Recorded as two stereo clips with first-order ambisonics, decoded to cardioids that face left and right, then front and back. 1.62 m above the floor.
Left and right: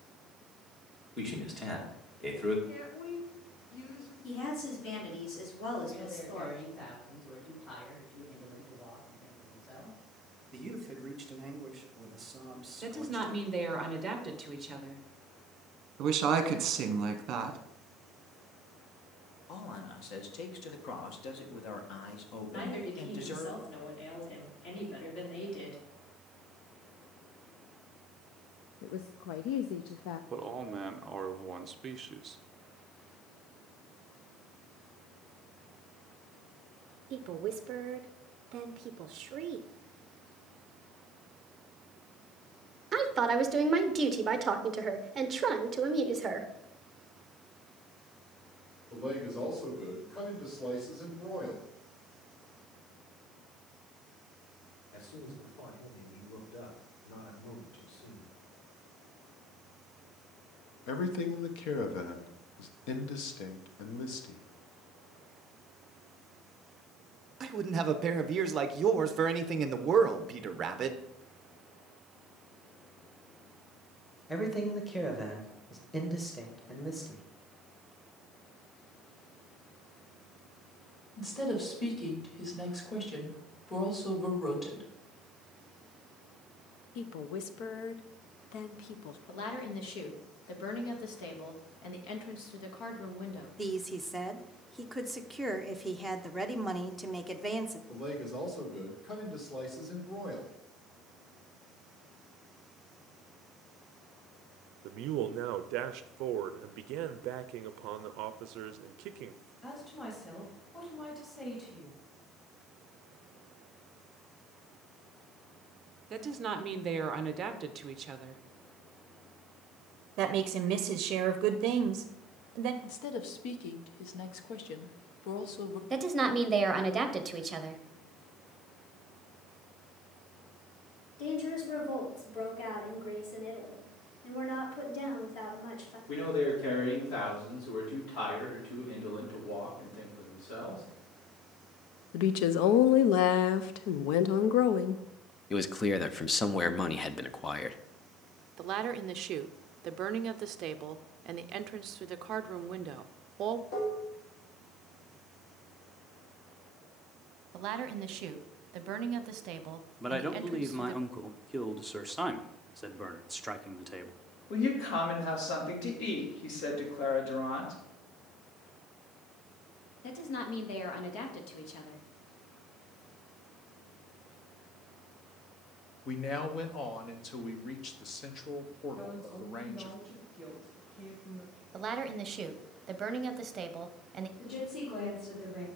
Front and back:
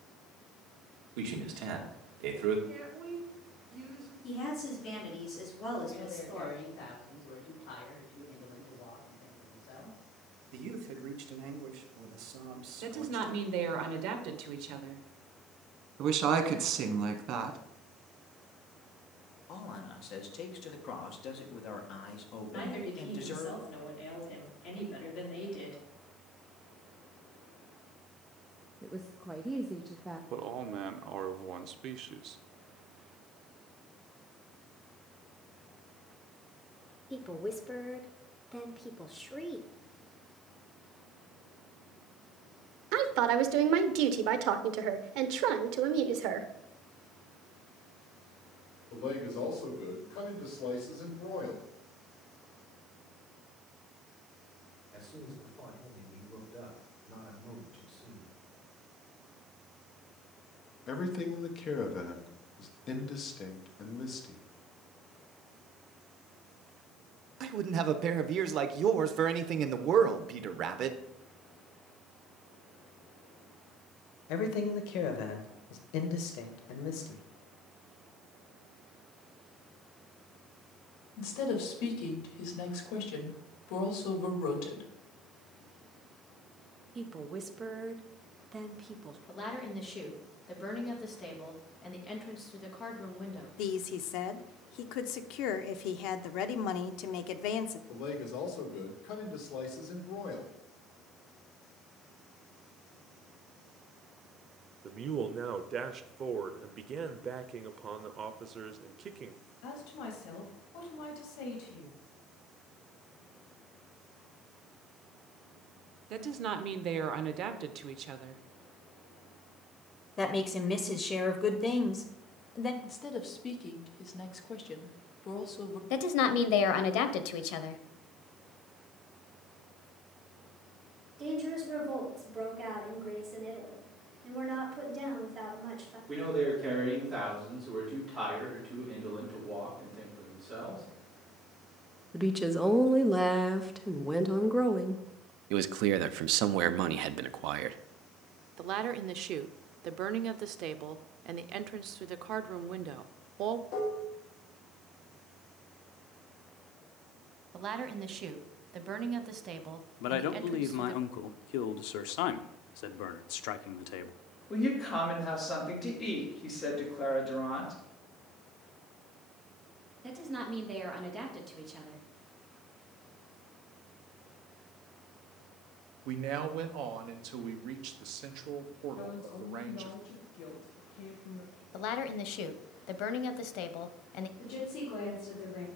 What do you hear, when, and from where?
1.2 s a man speaking: 170° left, 2 m
2.7 s a woman speaking: 120° left, 3 m
4.2 s a woman speaking: 60° left, 4 m
5.9 s a man speaking: 25° left, 4 m
10.5 s a man speaking: 160° right, 1.7 m
12.8 s a woman speaking: 175° right, 1.6 m
16.0 s a woman speaking: 135° right, 1.1 m
19.5 s a man speaking: 50° left, 1.4 m
22.5 s a woman speaking: 55° left, 4 m
28.8 s a woman speaking: 95° left, 0.6 m
30.3 s a man speaking: 150° right, 0.7 m
37.1 s a woman speaking: 85° right, 0.5 m
42.9 s a woman speaking: 160° right, 0.9 m
48.9 s a man speaking: 25° left, 5 m
54.9 s a man speaking: 90° left, 5 m
60.9 s a man speaking: 65° left, 1.2 m
67.4 s a man speaking: 145° right, 0.7 m
74.3 s a man speaking: 5° left, 1.3 m
81.2 s a woman speaking: 15° left, 2.5 m
87.0 s a woman speaking: 115° left, 0.9 m
89.3 s a woman speaking: 75° left, 2.0 m
93.6 s a woman speaking: straight ahead, 0.7 m
97.9 s a man speaking: 25° left, 2.0 m
104.8 s a man speaking: 120° right, 0.5 m
109.6 s a woman speaking: 10° left, 2.5 m
116.1 s a woman speaking: 145° right, 0.7 m
120.2 s a woman speaking: 65° right, 0.6 m
122.8 s a woman speaking: 70° left, 1.1 m
125.9 s a woman speaking: 15° right, 0.9 m
131.2 s a woman speaking: 115° left, 4.5 m
136.1 s a man speaking: 105° left, 4 m
142.1 s a woman speaking: 90° left, 0.5 m
145.5 s a man speaking: 165° left, 0.5 m
148.6 s a woman speaking: 140° right, 0.6 m
153.7 s dishes clattering: 35° left, 2.0 m
157.5 s a woman speaking: 125° right, 0.8 m
160.0 s a man speaking: straight ahead, 0.6 m
164.5 s a woman speaking: 75° left, 3 m
170.0 s a woman speaking: 105° left, 1.8 m
176.1 s a man speaking: 150° left, 1.0 m
179.0 s a woman speaking: 5° left, 1.5 m
181.7 s a woman speaking: 30° right, 0.8 m
184.4 s a woman speaking: 30° left, 3.5 m